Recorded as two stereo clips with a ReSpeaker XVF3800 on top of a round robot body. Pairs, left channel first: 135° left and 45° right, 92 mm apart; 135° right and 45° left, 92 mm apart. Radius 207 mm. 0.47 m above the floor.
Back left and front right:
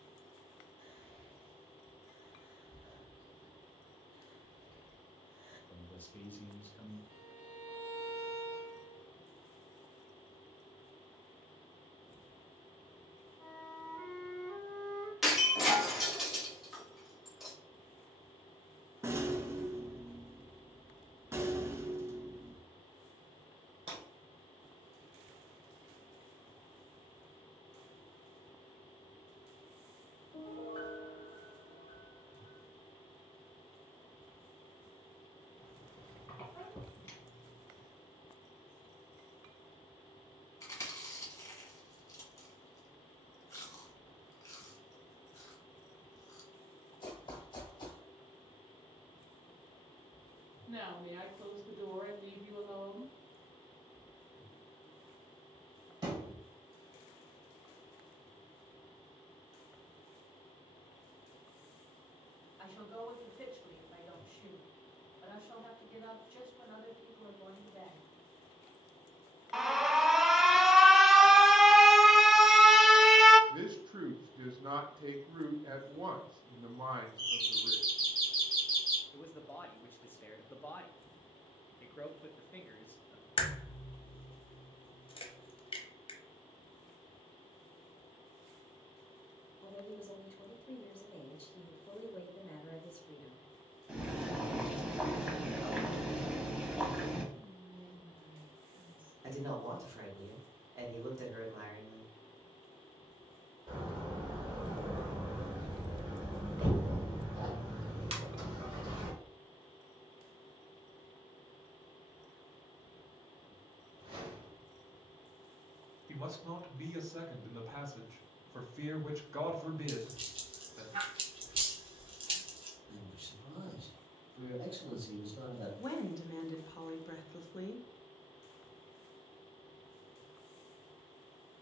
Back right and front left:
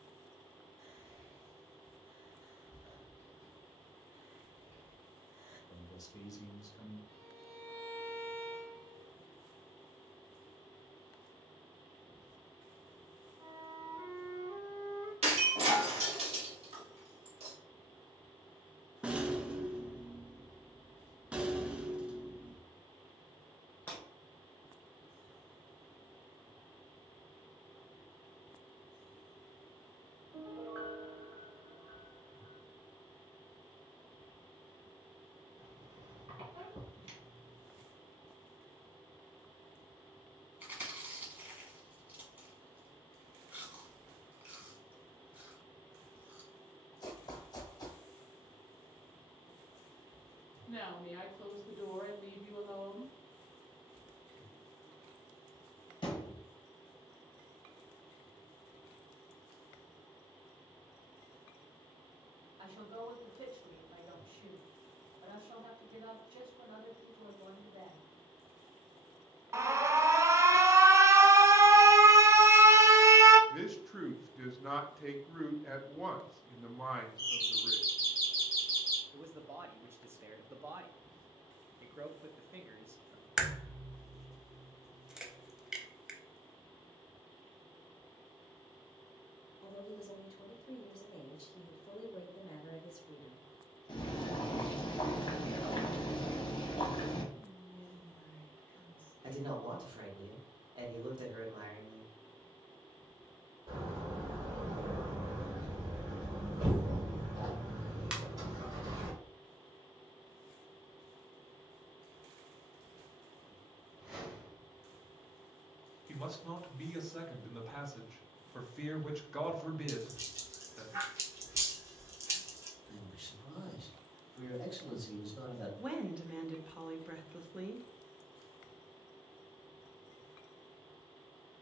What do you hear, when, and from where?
0.8 s whispering: 15° right, 1.6 m
5.7 s a man speaking: 160° right, 1.1 m
7.1 s a violin: 75° right, 1.8 m
13.4 s a flute: 55° left, 1.7 m
15.2 s breaking glass: 40° left, 1.2 m
19.0 s a rattle: 20° right, 0.8 m
23.9 s breaking glass: 65° right, 1.6 m
30.3 s a piano: 105° left, 0.6 m
35.6 s a squeak: 70° left, 1.1 m
40.6 s chewing: 105° left, 1.6 m
47.0 s running footsteps: 175° left, 0.9 m
50.7 s a woman speaking: 65° right, 1.1 m
56.0 s a thud: 95° right, 0.9 m
62.6 s a woman speaking: 30° left, 2.0 m
69.5 s an alarm: 40° left, 0.6 m
73.5 s a man speaking: 45° right, 0.9 m
77.2 s a doorbell: 80° right, 1.7 m
79.1 s a man speaking: 85° left, 0.8 m
83.4 s a crack: 130° left, 0.9 m
89.6 s a woman speaking: 170° right, 1.0 m
93.9 s boiling: 120° right, 1.1 m
97.3 s whispering: 65° right, 1.1 m
99.2 s a man speaking: 10° left, 1.7 m
103.7 s a door slam: straight ahead, 2 m
108.1 s a ringtone: 35° right, 0.9 m
114.0 s a whoosh: 35° right, 1.8 m
116.1 s a man speaking: 40° right, 1.3 m
119.9 s a rattle: 15° right, 0.9 m
122.9 s a man speaking: 45° right, 1.8 m
125.8 s a woman speaking: 115° left, 1.0 m